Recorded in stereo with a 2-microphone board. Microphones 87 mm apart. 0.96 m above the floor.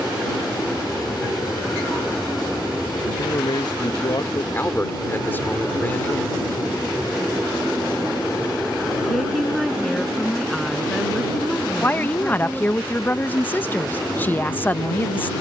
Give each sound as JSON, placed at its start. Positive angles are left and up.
{"t": 3.0, "sound": "a man speaking", "side_deg": 55}
{"t": 4.5, "sound": "a man speaking", "side_deg": 25}
{"t": 9.0, "sound": "a woman speaking", "side_deg": 0}
{"t": 11.8, "sound": "a woman speaking", "side_deg": 20}